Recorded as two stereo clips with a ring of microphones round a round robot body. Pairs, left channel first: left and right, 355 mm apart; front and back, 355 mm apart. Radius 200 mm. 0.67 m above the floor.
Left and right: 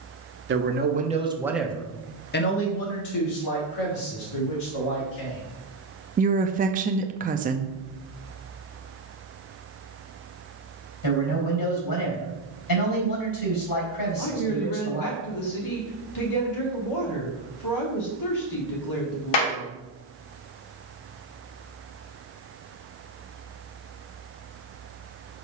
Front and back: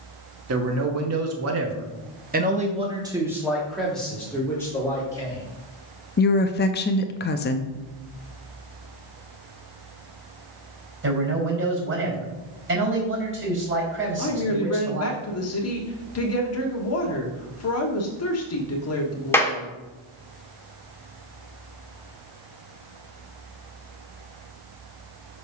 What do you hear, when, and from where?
0.5 s a man speaking: 140° right, 1.6 m; by 5.4 s 80° left, 3 m
6.2 s a woman speaking: 40° right, 0.5 m
11.0 s a man speaking: 120° left, 4 m
14.2 s a woman speaking: 50° left, 1.4 m
19.3 s a clap: 85° left, 1.6 m